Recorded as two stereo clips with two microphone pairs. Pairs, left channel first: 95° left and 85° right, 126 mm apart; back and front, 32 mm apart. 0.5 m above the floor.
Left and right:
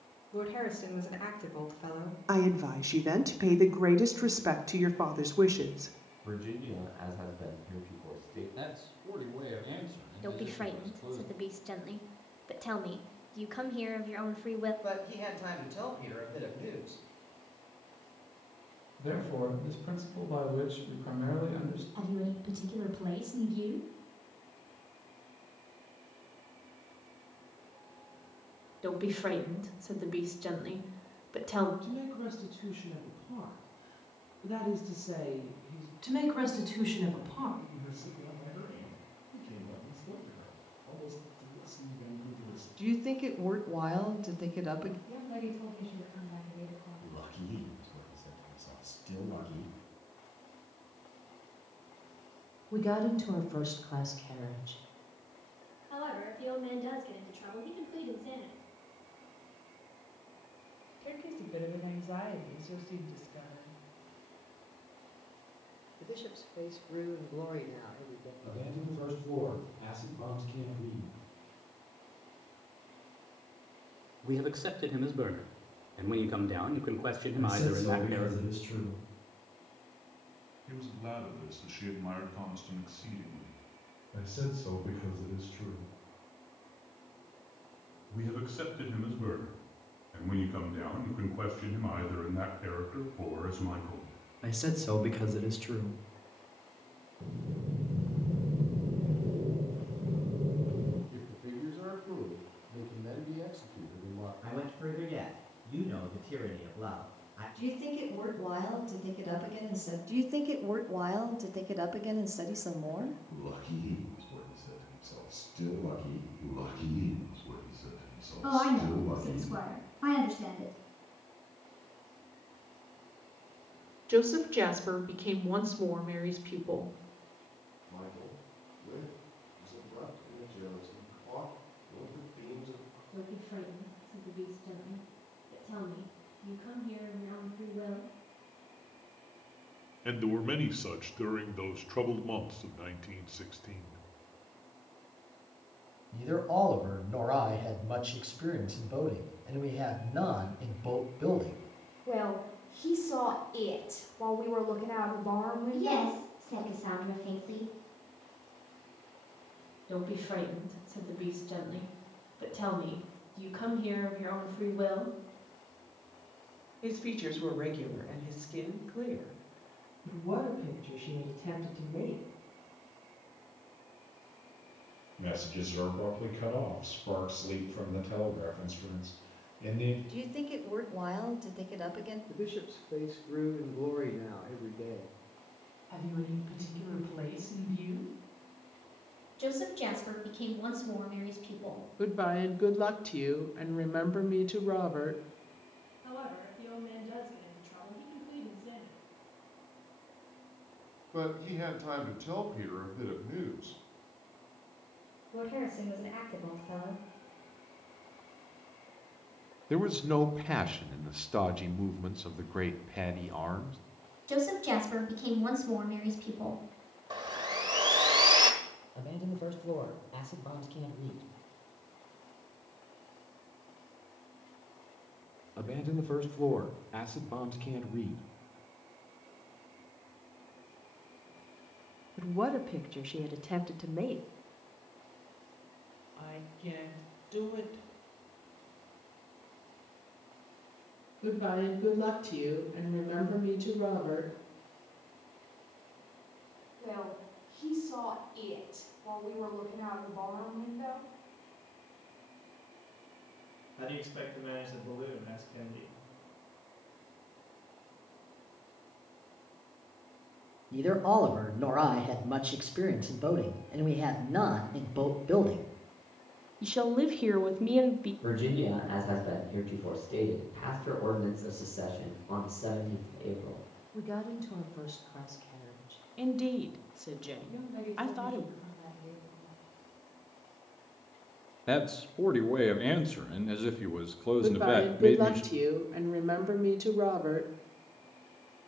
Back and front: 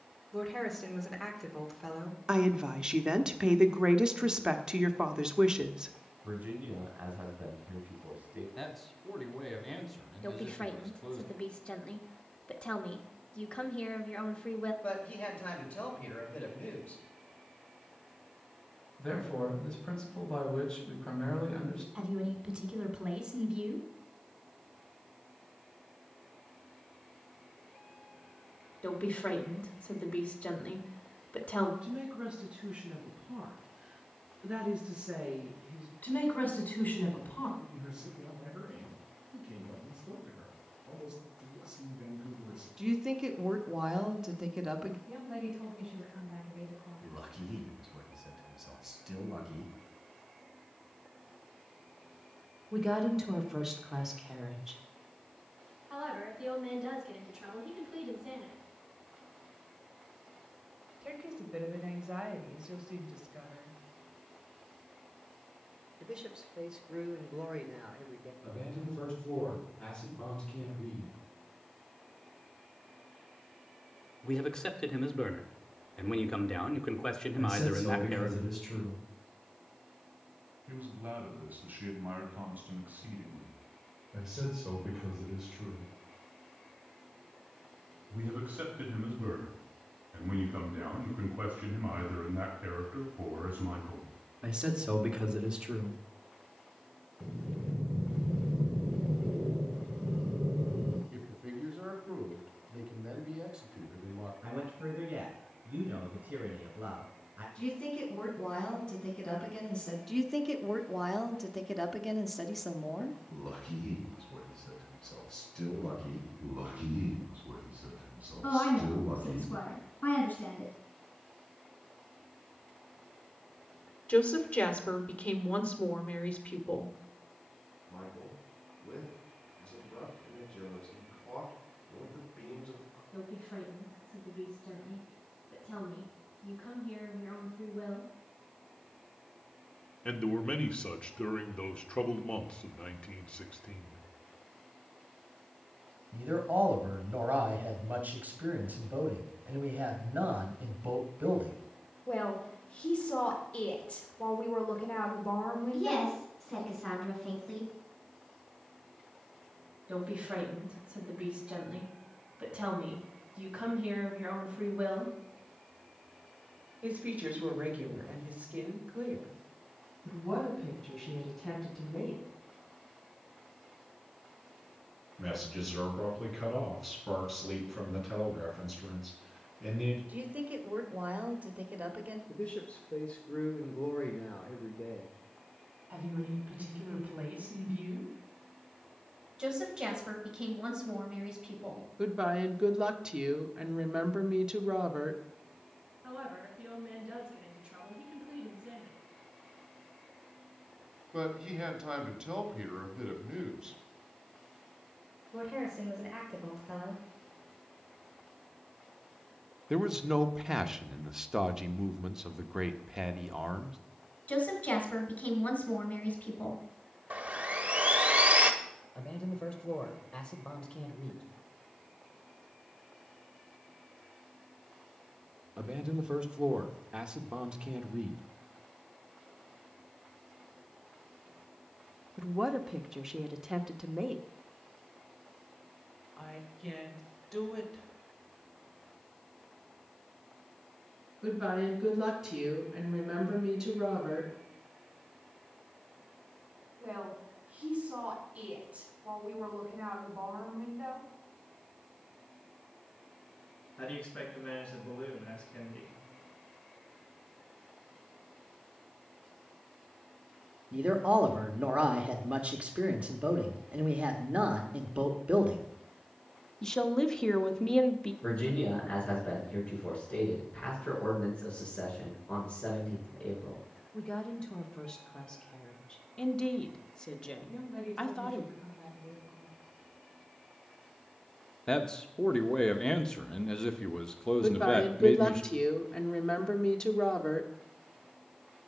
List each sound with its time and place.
0.3 s a woman speaking: 95° left, 1.6 m
2.3 s a woman speaking: 45° right, 0.8 m
6.2 s a man speaking: 10° right, 2.5 m
8.6 s a man speaking: 95° right, 1.3 m
10.2 s a woman speaking: 175° right, 1.0 m
14.8 s a man speaking: 160° left, 2.5 m
19.0 s a man speaking: 120° left, 3.5 m
21.9 s a woman speaking: 45° right, 1.4 m
28.8 s a woman speaking: 175° right, 1.5 m
31.8 s a woman speaking: 60° left, 5 m
36.0 s a woman speaking: 175° right, 3 m
37.6 s a man speaking: 70° left, 6.5 m
42.8 s a woman speaking: 15° right, 0.9 m
45.1 s a woman speaking: 70° left, 3.5 m
47.0 s a man speaking: 80° left, 2.5 m
52.7 s a woman speaking: 65° left, 1.3 m
55.9 s a woman speaking: 70° left, 4.5 m
61.0 s a woman speaking: 60° left, 1.8 m
66.0 s a man speaking: 55° left, 1.5 m
68.4 s a man speaking: 125° left, 6 m
74.2 s a man speaking: 120° right, 0.9 m
77.4 s a man speaking: 100° left, 2.5 m
80.7 s a man speaking: straight ahead, 3 m
84.1 s a man speaking: 70° left, 2 m
88.1 s a man speaking: 20° left, 2.5 m
94.4 s a man speaking: 5° left, 1.4 m
97.2 s breathing: 60° right, 0.9 m
101.1 s a man speaking: 45° right, 1.3 m
104.4 s a man speaking: 15° right, 2.5 m
107.5 s a woman speaking: 125° left, 4 m
110.1 s a woman speaking: 100° right, 0.8 m
113.3 s a man speaking: 105° left, 6 m
116.4 s a man speaking: 35° left, 4 m
118.4 s a woman speaking: 165° right, 3 m
124.1 s a woman speaking: 155° right, 1.3 m
127.9 s a man speaking: 130° left, 6 m
133.1 s a woman speaking: 125° left, 4.5 m
140.1 s a man speaking: 175° left, 0.8 m
146.1 s a man speaking: 5° right, 2.5 m
152.1 s a woman speaking: 155° left, 1.8 m
155.7 s a woman speaking: 100° left, 5 m
159.9 s a woman speaking: 50° left, 3.5 m
166.8 s a woman speaking: 15° left, 2.5 m
170.1 s a woman speaking: 105° left, 4 m
175.2 s a man speaking: 90° left, 4.5 m
180.1 s a woman speaking: straight ahead, 1.5 m
182.3 s a man speaking: 160° left, 1.1 m
185.9 s a woman speaking: 25° left, 3.5 m
189.4 s a woman speaking: 65° left, 3 m
192.0 s a woman speaking: 25° left, 0.8 m
196.0 s a woman speaking: 55° left, 5 m
201.1 s a man speaking: 40° right, 1.6 m
205.3 s a woman speaking: 80° left, 1.6 m
209.7 s a man speaking: 20° right, 0.6 m
214.3 s a woman speaking: 155° right, 2 m
217.1 s sawing: 30° right, 0.8 m
218.9 s a man speaking: 130° left, 1.6 m
225.6 s a man speaking: 25° left, 0.9 m
232.2 s a woman speaking: 15° right, 0.8 m
236.2 s a woman speaking: 100° left, 2 m
241.2 s a woman speaking: 75° left, 4.5 m
246.8 s a woman speaking: 40° left, 4.5 m
253.8 s a man speaking: 135° left, 4.5 m
260.7 s a man speaking: 10° right, 1.0 m
266.6 s a woman speaking: 150° right, 0.8 m
268.2 s a man speaking: 135° left, 5.5 m
273.9 s a woman speaking: 140° left, 1.1 m
276.2 s a woman speaking: 165° right, 0.8 m
277.5 s a woman speaking: 100° left, 5.5 m
281.7 s a man speaking: 175° left, 0.6 m
284.4 s a woman speaking: 130° right, 0.9 m